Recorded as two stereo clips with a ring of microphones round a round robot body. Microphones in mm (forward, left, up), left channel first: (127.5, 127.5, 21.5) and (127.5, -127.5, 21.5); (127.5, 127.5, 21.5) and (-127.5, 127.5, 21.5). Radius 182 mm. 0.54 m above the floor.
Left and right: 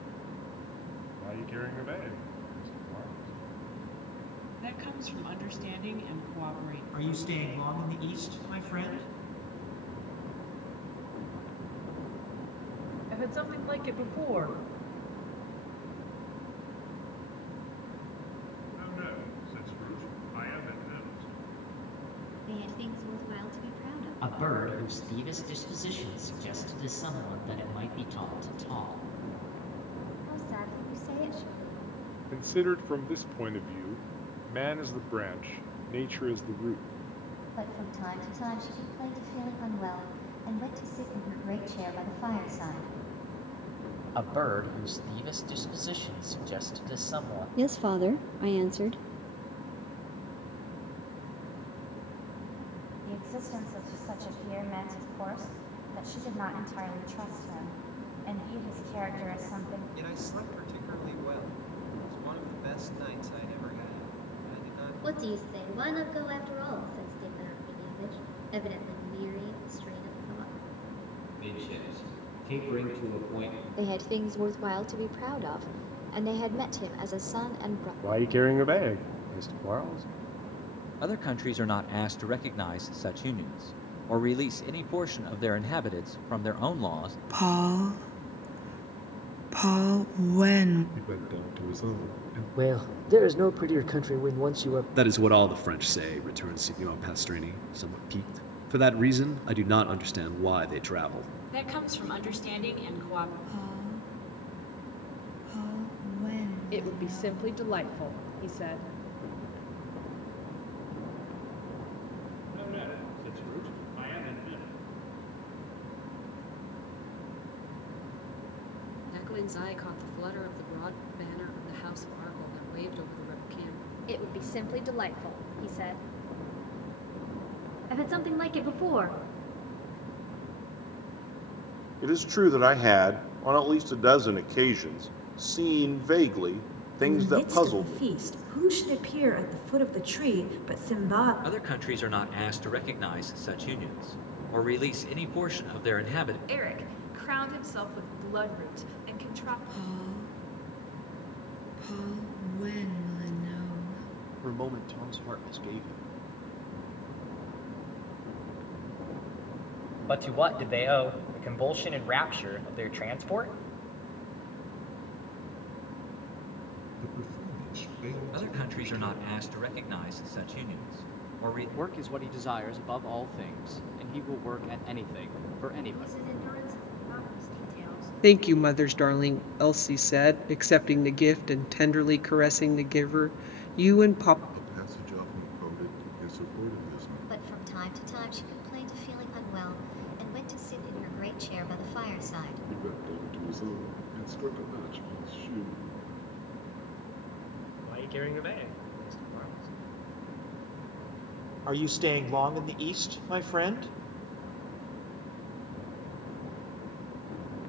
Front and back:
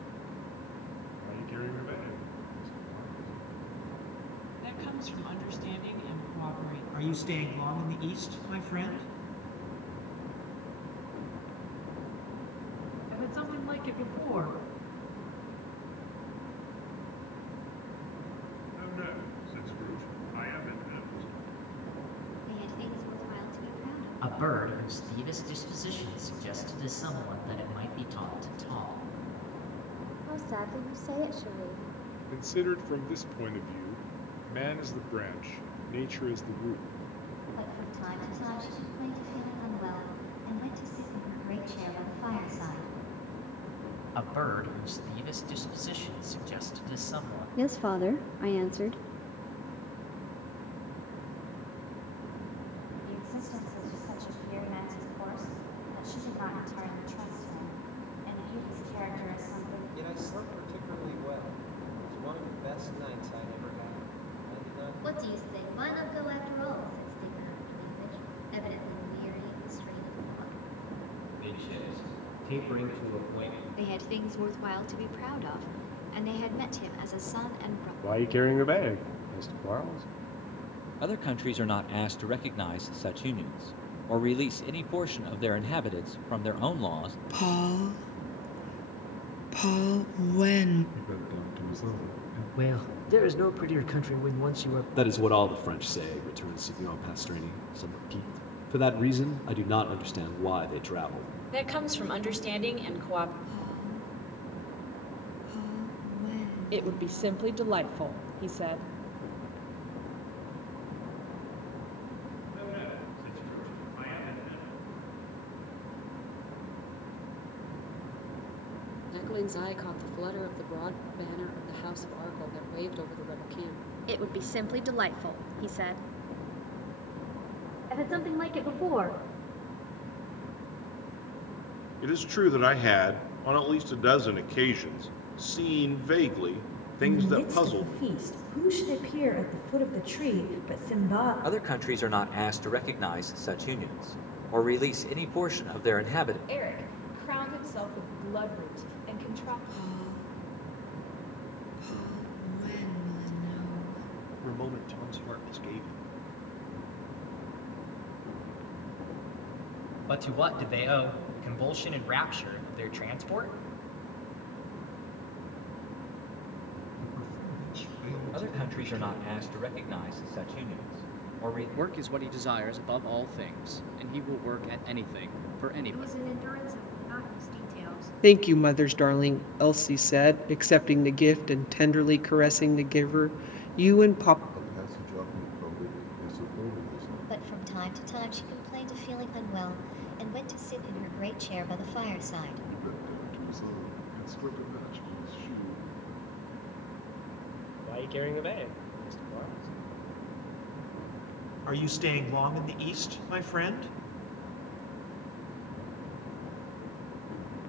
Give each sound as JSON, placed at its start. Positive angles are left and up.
{"t": 1.2, "sound": "a man speaking", "azimuth_deg": -5, "distance_m": 3.0}
{"t": 4.6, "sound": "a woman speaking", "azimuth_deg": -35, "distance_m": 4.0}
{"t": 6.9, "sound": "a man speaking", "azimuth_deg": 50, "distance_m": 5.0}
{"t": 13.1, "sound": "a woman speaking", "azimuth_deg": -40, "distance_m": 3.0}
{"t": 18.8, "sound": "a man speaking", "azimuth_deg": 45, "distance_m": 7.5}
{"t": 22.5, "sound": "a woman speaking", "azimuth_deg": -25, "distance_m": 7.0}
{"t": 24.2, "sound": "a man speaking", "azimuth_deg": 25, "distance_m": 6.0}
{"t": 30.3, "sound": "a woman speaking", "azimuth_deg": 105, "distance_m": 1.9}
{"t": 32.3, "sound": "a man speaking", "azimuth_deg": -10, "distance_m": 0.9}
{"t": 37.6, "sound": "a woman speaking", "azimuth_deg": 10, "distance_m": 4.5}
{"t": 44.1, "sound": "a man speaking", "azimuth_deg": -15, "distance_m": 2.5}
{"t": 47.6, "sound": "a woman speaking", "azimuth_deg": -75, "distance_m": 0.6}
{"t": 53.0, "sound": "a woman speaking", "azimuth_deg": -10, "distance_m": 4.0}
{"t": 60.0, "sound": "a man speaking", "azimuth_deg": -105, "distance_m": 2.5}
{"t": 65.0, "sound": "a woman speaking", "azimuth_deg": -20, "distance_m": 7.0}
{"t": 71.4, "sound": "a man speaking", "azimuth_deg": 25, "distance_m": 6.0}
{"t": 73.8, "sound": "a woman speaking", "azimuth_deg": -15, "distance_m": 1.9}
{"t": 78.0, "sound": "a man speaking", "azimuth_deg": -45, "distance_m": 0.8}
{"t": 81.0, "sound": "a man speaking", "azimuth_deg": 35, "distance_m": 0.6}
{"t": 87.3, "sound": "a woman speaking", "azimuth_deg": -20, "distance_m": 0.7}
{"t": 91.0, "sound": "a man speaking", "azimuth_deg": -55, "distance_m": 2.5}
{"t": 92.6, "sound": "a man speaking", "azimuth_deg": -15, "distance_m": 1.3}
{"t": 95.0, "sound": "a man speaking", "azimuth_deg": -65, "distance_m": 0.8}
{"t": 101.5, "sound": "a woman speaking", "azimuth_deg": 90, "distance_m": 3.5}
{"t": 103.4, "sound": "a woman speaking", "azimuth_deg": -10, "distance_m": 3.0}
{"t": 106.7, "sound": "a woman speaking", "azimuth_deg": 130, "distance_m": 1.0}
{"t": 112.5, "sound": "a man speaking", "azimuth_deg": -25, "distance_m": 7.5}
{"t": 119.1, "sound": "a woman speaking", "azimuth_deg": 70, "distance_m": 2.5}
{"t": 124.1, "sound": "a woman speaking", "azimuth_deg": 145, "distance_m": 1.0}
{"t": 127.9, "sound": "a woman speaking", "azimuth_deg": -95, "distance_m": 1.3}
{"t": 132.0, "sound": "a man speaking", "azimuth_deg": -20, "distance_m": 1.2}
{"t": 137.0, "sound": "a woman speaking", "azimuth_deg": -65, "distance_m": 2.5}
{"t": 141.4, "sound": "a man speaking", "azimuth_deg": 75, "distance_m": 1.8}
{"t": 146.5, "sound": "a woman speaking", "azimuth_deg": -75, "distance_m": 2.5}
{"t": 149.7, "sound": "a woman speaking", "azimuth_deg": 5, "distance_m": 8.0}
{"t": 154.4, "sound": "a man speaking", "azimuth_deg": -35, "distance_m": 1.4}
{"t": 160.1, "sound": "a man speaking", "azimuth_deg": 5, "distance_m": 3.0}
{"t": 167.0, "sound": "a man speaking", "azimuth_deg": -35, "distance_m": 6.5}
{"t": 168.3, "sound": "a man speaking", "azimuth_deg": -95, "distance_m": 2.5}
{"t": 171.8, "sound": "a man speaking", "azimuth_deg": 180, "distance_m": 0.7}
{"t": 175.9, "sound": "a woman speaking", "azimuth_deg": 90, "distance_m": 7.0}
{"t": 178.2, "sound": "a woman speaking", "azimuth_deg": 50, "distance_m": 0.9}
{"t": 184.5, "sound": "a man speaking", "azimuth_deg": -105, "distance_m": 2.0}
{"t": 187.3, "sound": "a woman speaking", "azimuth_deg": 65, "distance_m": 2.5}
{"t": 192.7, "sound": "a man speaking", "azimuth_deg": -25, "distance_m": 7.0}
{"t": 197.9, "sound": "a man speaking", "azimuth_deg": 65, "distance_m": 1.8}
{"t": 201.7, "sound": "a man speaking", "azimuth_deg": -20, "distance_m": 1.9}